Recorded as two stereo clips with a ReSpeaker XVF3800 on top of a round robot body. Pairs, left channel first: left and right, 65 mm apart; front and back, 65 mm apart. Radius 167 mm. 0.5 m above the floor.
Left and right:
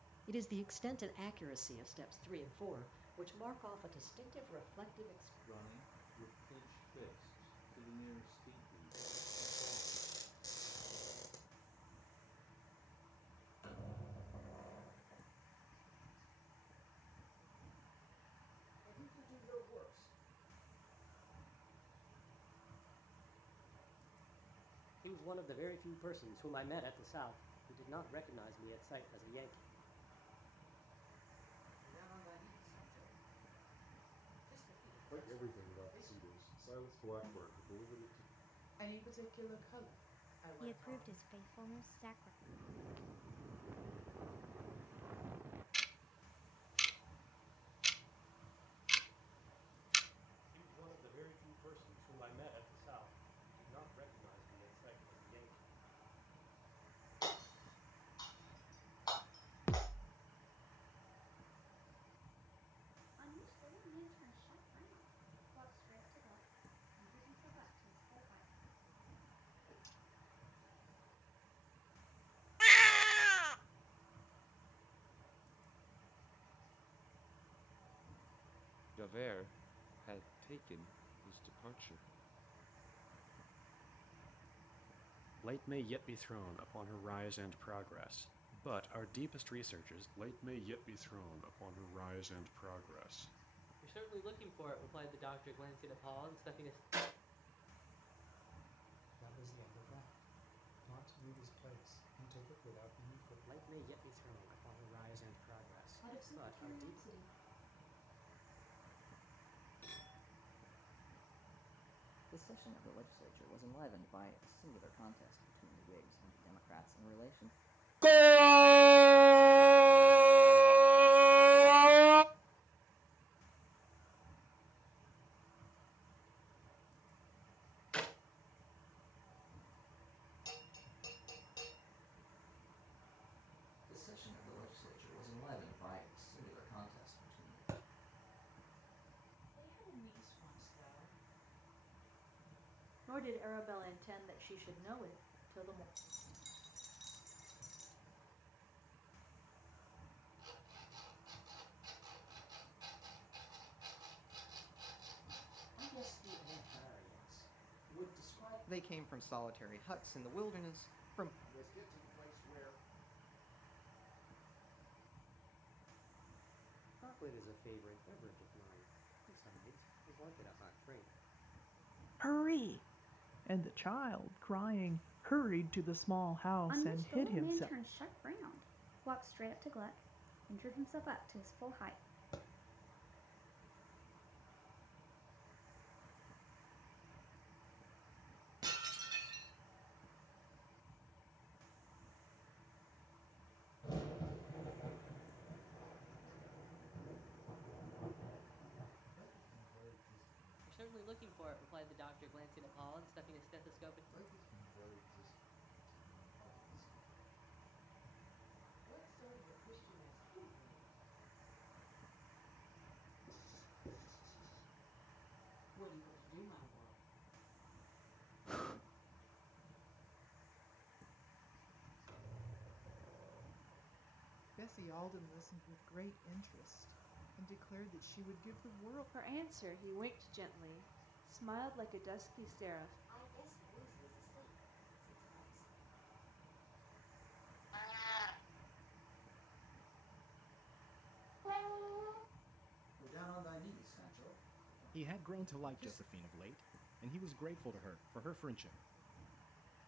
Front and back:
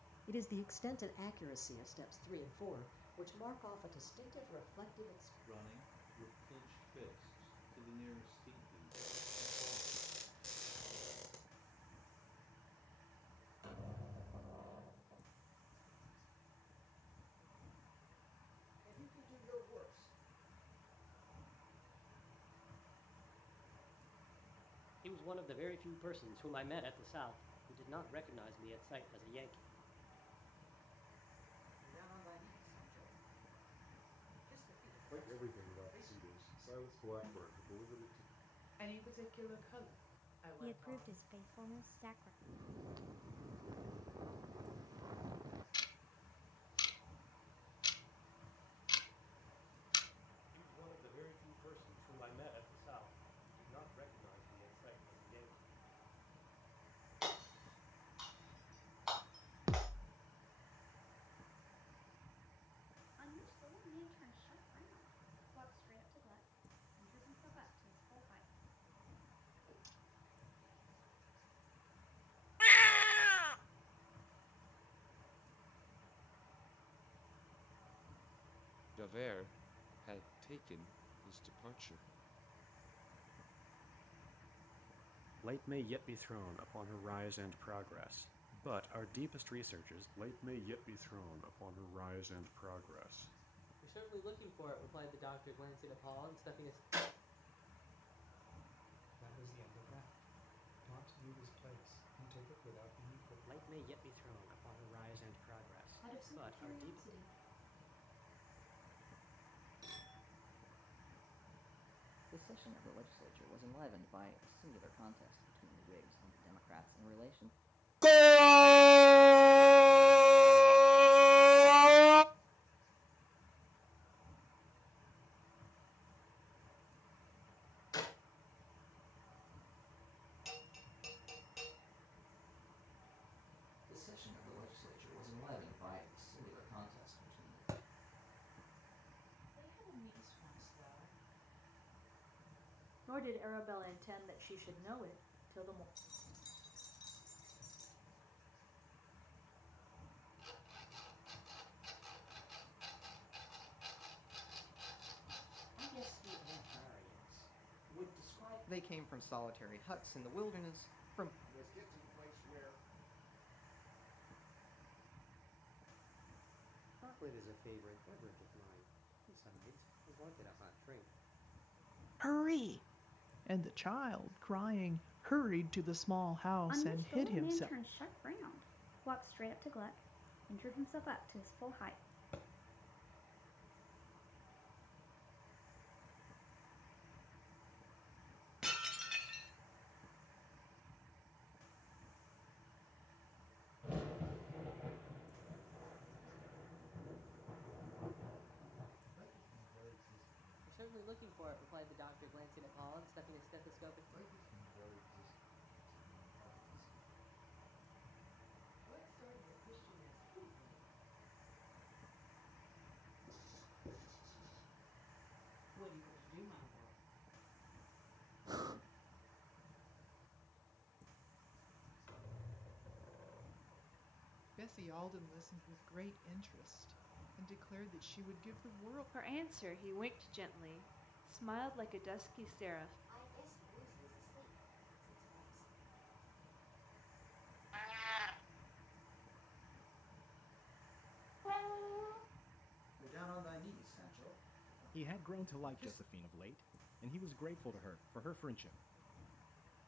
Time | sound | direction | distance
0.3 | a man speaking | 10° left | 1.0 m
5.5 | a man speaking | 105° left | 2.0 m
8.9 | crushing | 80° left | 2.5 m
13.6 | a squeak | 140° left | 3.5 m
18.9 | a woman speaking | 105° left | 3 m
25.0 | a man speaking | 70° left | 1.5 m
31.8 | a man speaking | 120° right | 3.5 m
35.1 | a man speaking | 75° left | 2 m
37.2 | a toilet flushing | 125° left | 1.8 m
38.8 | a woman speaking | 65° left | 3.5 m
40.6 | a woman speaking | 150° left | 1.1 m
42.4 | snoring | 150° right | 0.5 m
45.7 | ticking | 5° left | 0.7 m
50.5 | a man speaking | 55° right | 4 m
57.2 | hammering | 100° left | 4.5 m
59.7 | a thud | 145° left | 0.7 m
63.2 | a woman speaking | 105° right | 4 m
69.5 | a whoosh | 135° left | 7 m
72.6 | a baby crying | 15° left | 0.8 m
79.0 | a man speaking | 70° left | 0.7 m
85.4 | a man speaking | 150° left | 0.8 m
90.2 | a man speaking | 170° right | 1.2 m
93.8 | a man speaking | 20° left | 2.5 m
96.9 | a clap | 135° right | 4 m
99.2 | a man speaking | 70° left | 3 m
103.5 | a man speaking | 115° right | 1.5 m
106.0 | a woman speaking | 85° left | 7 m
109.8 | a clink | 150° left | 5 m
112.3 | a man speaking | 125° left | 0.9 m
118.0 | a shout | 115° right | 0.7 m
127.9 | a clap | 15° left | 2 m
130.4 | a bell | 95° left | 4 m
133.9 | a man speaking | 125° left | 5.5 m
137.7 | a thud | 140° right | 0.9 m
139.6 | a woman speaking | 130° left | 5 m
143.1 | a woman speaking | 140° right | 2.5 m
145.9 | keys jangling | 5° right | 3 m
150.4 | an alarm clock | 95° right | 4 m
155.8 | a man speaking | 105° left | 6.5 m
158.7 | a man speaking | 45° left | 1.2 m
161.4 | a man speaking | 125° left | 6.5 m
167.0 | a man speaking | 135° left | 1.8 m
172.2 | a woman speaking | 95° left | 0.7 m
176.7 | a woman speaking | 50° right | 1.5 m
182.3 | a thud | 70° left | 0.9 m
188.6 | dishes clattering | 100° right | 2.5 m
193.8 | a crack | 110° left | 5.5 m
199.2 | a man speaking | 120° left | 5.5 m
200.7 | a man speaking | 165° right | 1.7 m
204.1 | a man speaking | 115° left | 5.5 m
208.9 | a woman speaking | 80° left | 4 m
213.3 | writing | 135° left | 7.5 m
215.8 | a woman speaking | 115° left | 5 m
218.4 | breathing | 170° left | 0.6 m
222.1 | a squeak | 60° right | 4 m
224.6 | a woman speaking | 100° left | 1.2 m
229.1 | a woman speaking | 105° right | 1.6 m
233.1 | a woman speaking | 140° left | 7.5 m
237.7 | a cat meowing | 105° left | 0.8 m
241.4 | a cat meowing | 70° right | 1.9 m
243.0 | a man speaking | 85° left | 6.5 m
244.9 | a man speaking | 35° right | 0.7 m